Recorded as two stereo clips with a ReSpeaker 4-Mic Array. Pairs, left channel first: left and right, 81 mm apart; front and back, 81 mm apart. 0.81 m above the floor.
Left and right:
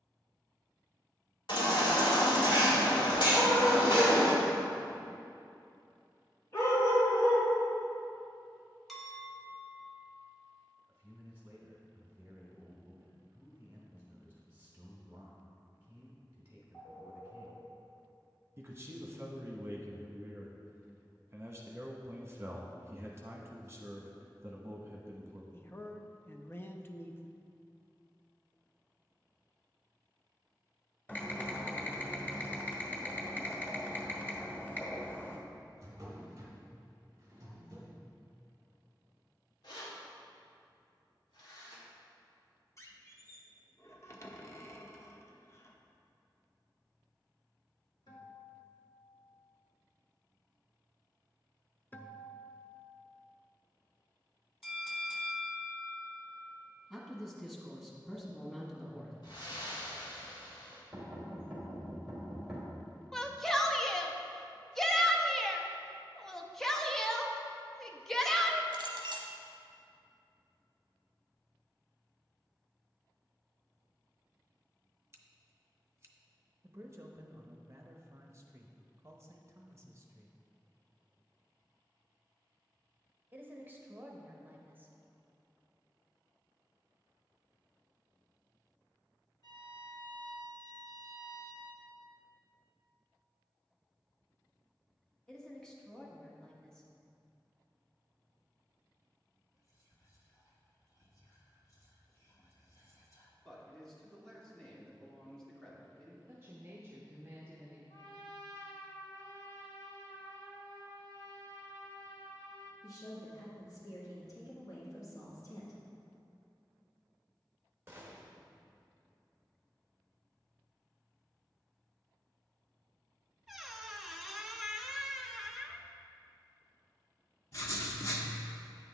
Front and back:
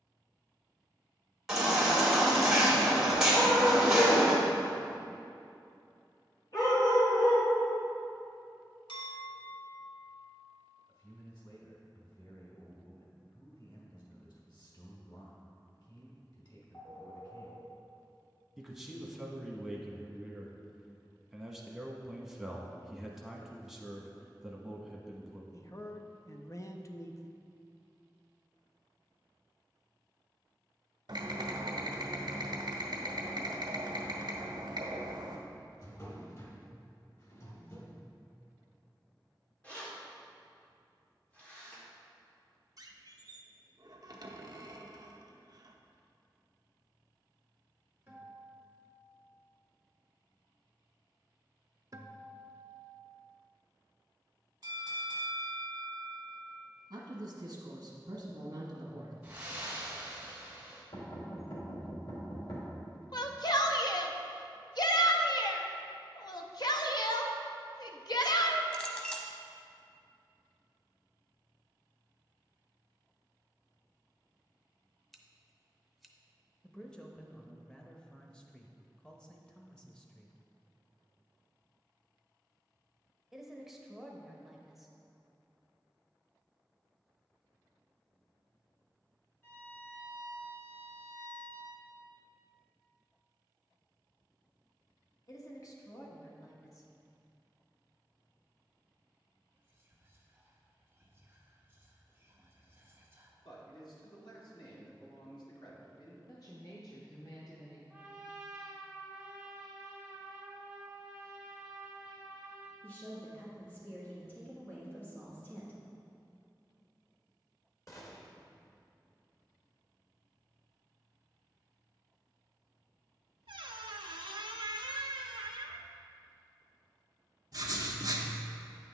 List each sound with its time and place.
1.5 s a baby crying: 95° left, 2 m
3.3 s a dog barking: 40° left, 2.5 m
8.9 s a clink: straight ahead, 1.6 m
10.9 s a man speaking: 25° right, 2.5 m
16.7 s a phone ringing: 55° left, 2.5 m
18.6 s a man speaking: 100° right, 1.0 m
25.5 s a man speaking: 35° left, 0.5 m
31.1 s typing on a keyboard: 155° left, 1.2 m
35.8 s a drawer: 40° right, 1.8 m
39.6 s keys jangling: 70° left, 1.6 m
42.8 s a squeak: 145° left, 0.7 m
48.1 s a guitar: 110° left, 2 m
51.9 s a guitar: 150° left, 0.6 m
54.6 s a bell: straight behind, 1.2 m
56.9 s a man speaking: straight behind, 1.3 m
59.2 s breathing: 110° left, 2 m
60.9 s knocking: 10° right, 3 m
63.1 s a shout: 5° left, 0.7 m
68.7 s a clink: 75° right, 0.8 m
75.1 s scissors: 90° right, 0.7 m
76.6 s a man speaking: 70° right, 0.8 m
83.3 s a woman speaking: 100° right, 0.8 m
89.4 s a violin: 60° left, 1.1 m
95.3 s a woman speaking: 10° left, 1.2 m
99.5 s whispering: 125° left, 1.4 m
103.5 s a man speaking: 10° left, 1.9 m
106.3 s a woman speaking: 35° right, 0.9 m
107.9 s a trumpet: 100° left, 1.2 m
112.8 s a woman speaking: 60° left, 1.4 m
117.9 s a gunshot: 35° right, 1.1 m
123.5 s a squeak: 175° right, 0.5 m
127.5 s writing: 140° left, 1.0 m